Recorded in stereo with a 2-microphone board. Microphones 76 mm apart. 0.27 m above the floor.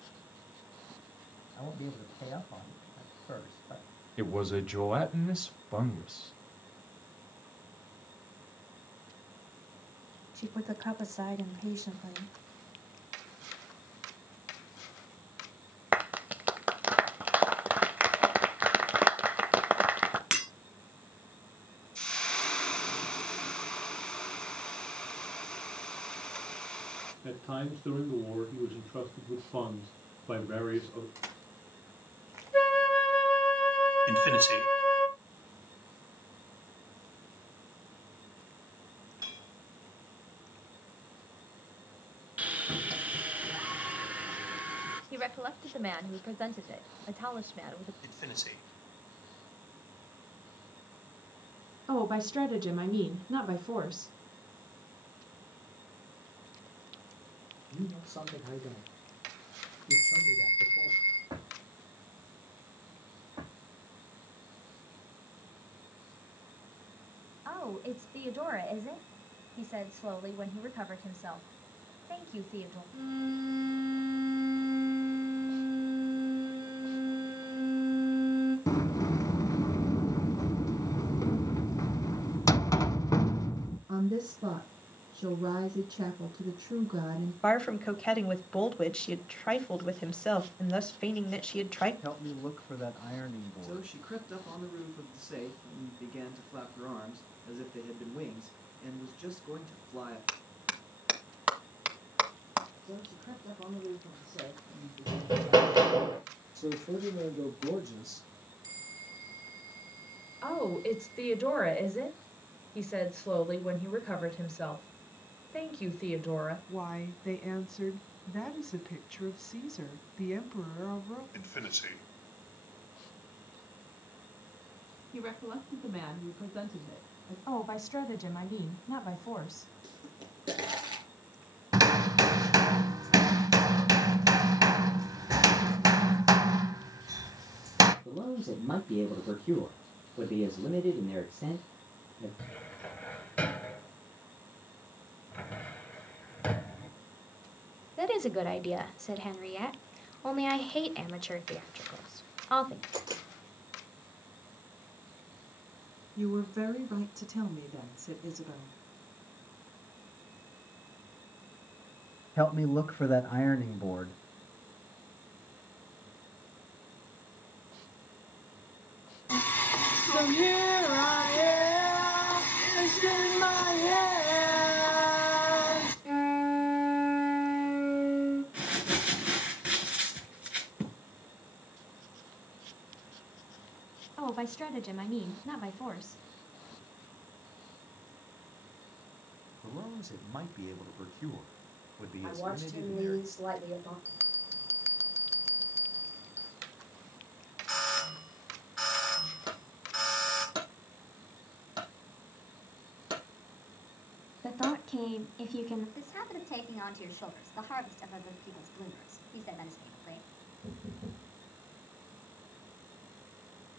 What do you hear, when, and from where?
1.6 s a man speaking: 50° left (ahead or behind), 2 m
4.2 s a man speaking: 15° right (ahead or behind), 1.4 m
10.3 s a woman speaking: 45° right (ahead or behind), 1.8 m
15.9 s a clap: 20° right (ahead or behind), 0.7 m
20.3 s breaking glass: 10° right (ahead or behind), 3 m
21.9 s frying: 10° left (ahead or behind), 1.2 m
27.2 s a man speaking: 20° right (ahead or behind), 3.5 m
31.1 s crushing: 40° right (ahead or behind), 1.9 m
32.5 s a flute: 15° left (ahead or behind), 2 m
34.1 s a man speaking: 30° right (ahead or behind), 2.5 m
39.2 s a clink: 60° right (ahead or behind), 7 m
42.4 s sawing: 20° right (ahead or behind), 1.1 m
45.1 s a woman speaking: 25° right (ahead or behind), 1.0 m
48.0 s a man speaking: 50° left (ahead or behind), 1.9 m
51.9 s a woman speaking: 70° right (ahead or behind), 3 m
57.7 s a man speaking: 45° right (ahead or behind), 5.5 m
59.9 s a bell: 60° right (ahead or behind), 4.5 m
61.3 s a drawer: 70° right (ahead or behind), 4 m
67.5 s a woman speaking: 30° right (ahead or behind), 2.0 m
72.9 s a violin: 60° right (ahead or behind), 4 m
78.7 s a sliding door: 50° left (ahead or behind), 0.8 m
83.9 s a woman speaking: 70° right (ahead or behind), 3.5 m
87.4 s a woman speaking: 15° left (ahead or behind), 1.6 m
92.0 s a man speaking: 20° left (ahead or behind), 1.6 m
93.6 s a man speaking: 10° right (ahead or behind), 3.5 m
100.3 s a clap: 20° right (ahead or behind), 1.5 m
102.8 s a man speaking: 65° right (ahead or behind), 3.5 m
105.1 s hammering: 65° right (ahead or behind), 6 m
106.5 s a man speaking: 50° right (ahead or behind), 6 m
108.6 s a bell: 60° right (ahead or behind), 4 m
110.4 s a woman speaking: 5° left (ahead or behind), 4 m
116.7 s a woman speaking: 5° left (ahead or behind), 1.9 m
121.3 s a man speaking: 35° left (ahead or behind), 1.6 m
125.1 s a woman speaking: 15° right (ahead or behind), 2.5 m
127.5 s a woman speaking: 50° left (ahead or behind), 2.0 m
129.8 s a pop: 75° right (ahead or behind), 3.5 m
131.7 s hammering: 50° right (ahead or behind), 0.7 m
138.1 s a man speaking: 20° right (ahead or behind), 4.5 m
142.4 s a cupboard door: 20° left (ahead or behind), 1.3 m
148.0 s a woman speaking: 5° left (ahead or behind), 1.2 m
152.9 s a camera shutter: 75° right (ahead or behind), 7 m
156.2 s a woman speaking: 50° right (ahead or behind), 3 m
162.4 s a man speaking: 30° left (ahead or behind), 1.3 m
169.3 s singing: 25° left (ahead or behind), 0.7 m
176.1 s a flute: 5° right (ahead or behind), 1.9 m
178.5 s crumpling: 15° right (ahead or behind), 3.5 m
184.2 s a woman speaking: 10° left (ahead or behind), 2.5 m
189.6 s a man speaking: 45° right (ahead or behind), 1.8 m
192.2 s a woman speaking: 35° right (ahead or behind), 6 m
194.1 s a bell: 30° right (ahead or behind), 0.6 m
197.7 s a doorbell: centre (ahead or behind), 4 m
199.5 s a clunk: 85° right, 5.5 m
204.4 s a woman speaking: 5° left (ahead or behind), 1.5 m
205.9 s a woman speaking: 35° left (ahead or behind), 2.0 m
210.6 s knocking: 65° right (ahead or behind), 5.5 m